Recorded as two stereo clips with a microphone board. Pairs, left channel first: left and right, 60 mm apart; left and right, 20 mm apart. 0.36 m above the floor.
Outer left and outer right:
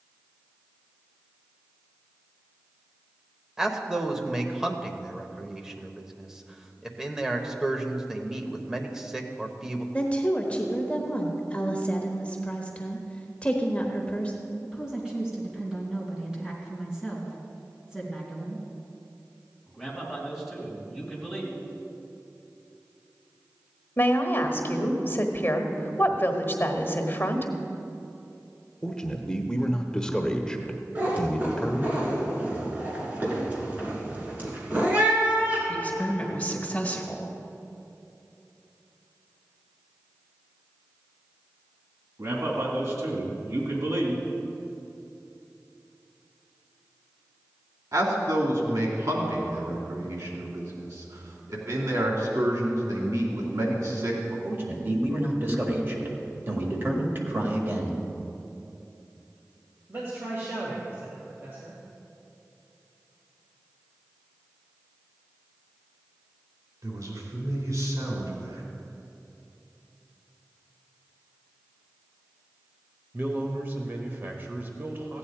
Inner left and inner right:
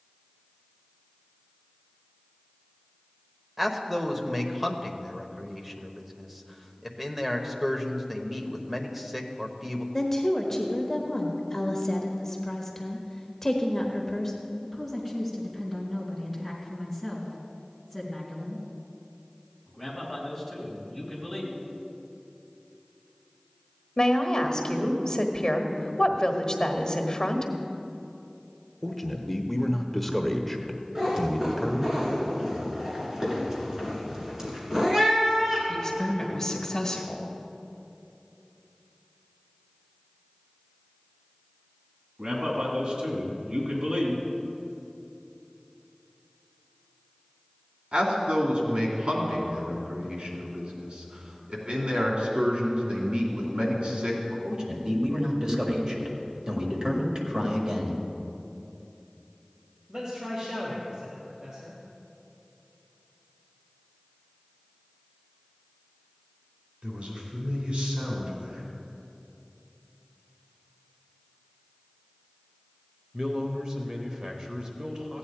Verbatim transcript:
Ask those who make hunting their recreation or business if in their excursions they meet with many sick or feeble. Then two are cheaper than one, Alice said in a surprised tone, taking out her purse. "Suppose I choose to depend on nobody and to act for myself," said Magdalen. Grandpapa knows too. You can believe it. "May I ask you," said Pierre, "what village that is in front?" Fortunately, we were not discouraged. When we returned, The experiment was successful. Grandpapa knows too. You can believe it. Ask those who make hunting their recreation or business if in their excursions they meet with many sick or Fortunately, we were not discouraged, and we determined to try again. "Let's try shouting," said the professor. There was a familiar sound away. Mill owners and manufacturers built hospitals.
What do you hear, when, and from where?
3.6 s a man speaking: 10° right (ahead or behind), 1.0 m
9.9 s a woman speaking: 20° left (ahead or behind), 1.1 m
14.6 s a woman speaking: 10° right (ahead or behind), 3 m
19.7 s a man speaking: 5° right (ahead or behind), 3 m
24.0 s a woman speaking: 40° left (ahead or behind), 1.3 m
28.8 s a man speaking: 15° left (ahead or behind), 0.9 m
30.9 s a cat meowing: 30° right (ahead or behind), 2.5 m
35.7 s a woman speaking: 25° left (ahead or behind), 2 m
42.2 s a man speaking: 60° right (ahead or behind), 2.5 m
47.9 s a man speaking: 65° right (ahead or behind), 3 m
54.5 s a man speaking: 40° right (ahead or behind), 1.8 m
59.9 s a man speaking: 40° right (ahead or behind), 2 m
66.8 s a man speaking: 70° right (ahead or behind), 3 m
73.1 s a man speaking: 35° right (ahead or behind), 1.1 m